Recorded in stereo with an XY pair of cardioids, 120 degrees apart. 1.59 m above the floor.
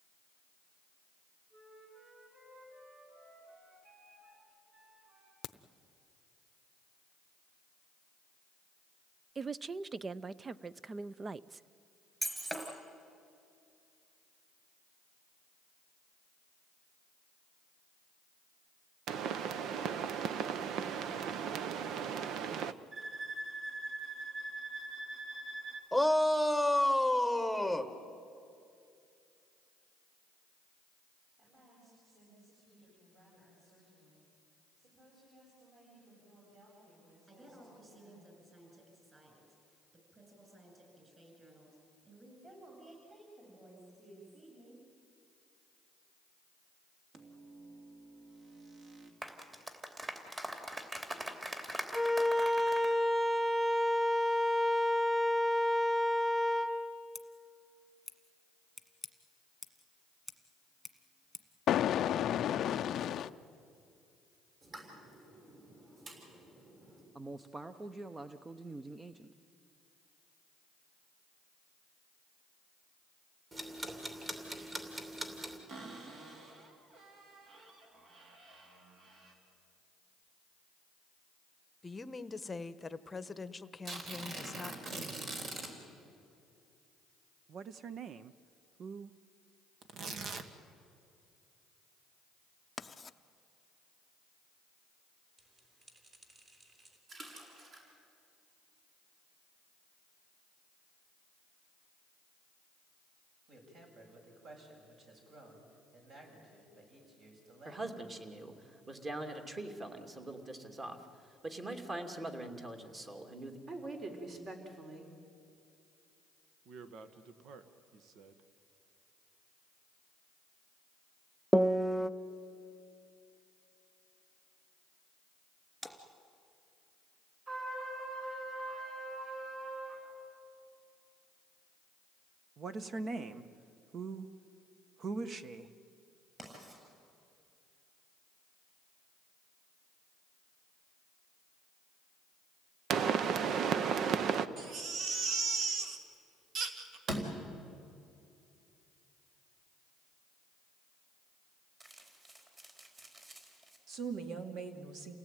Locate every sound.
1.5 s a flute: 45° right, 6.5 m
5.4 s a crack: 65° left, 0.7 m
9.3 s a woman speaking: 25° right, 0.6 m
12.2 s breaking glass: 15° right, 3.5 m
19.1 s a pop: 65° right, 0.9 m
22.9 s a violin: 50° right, 5 m
25.9 s a shout: 5° right, 1.5 m
31.4 s a woman speaking: 45° right, 9 m
37.3 s a woman speaking: 25° right, 9 m
42.4 s a woman speaking: 25° right, 5.5 m
47.1 s a microwave: 45° right, 2.5 m
49.2 s a clap: 20° right, 3 m
51.9 s a violin: 10° right, 1.5 m
57.1 s scissors: 10° left, 1.6 m
61.7 s an explosion: 55° left, 0.5 m
64.6 s a pop: 40° right, 6.5 m
67.2 s a man speaking: 20° right, 0.8 m
73.5 s ticking: 25° right, 3 m
75.7 s a cupboard door: 60° right, 4 m
81.8 s a woman speaking: 20° left, 1.0 m
83.8 s tearing paper: 55° right, 4.5 m
87.5 s a woman speaking: 50° right, 0.7 m
89.8 s tearing paper: 55° right, 1.6 m
92.8 s writing: 20° left, 0.7 m
95.4 s a bell: 35° right, 3.5 m
97.1 s a splash: 45° right, 7 m
103.5 s a man speaking: 55° right, 7.5 m
107.7 s a man speaking: 30° right, 2.5 m
113.7 s a woman speaking: 45° right, 4 m
116.7 s a man speaking: 70° right, 1.6 m
121.5 s a piano: straight ahead, 0.5 m
125.8 s a splash: 5° right, 2.5 m
127.5 s a trumpet: 35° right, 10 m
132.6 s a woman speaking: 45° right, 1.4 m
136.4 s writing: 30° right, 8 m
142.9 s a pop: 55° right, 0.8 m
144.6 s a baby crying: 65° right, 2.0 m
147.1 s a door slam: 45° right, 3.5 m
151.8 s crumpling: 25° right, 4.5 m
153.9 s a woman speaking: 65° right, 2.5 m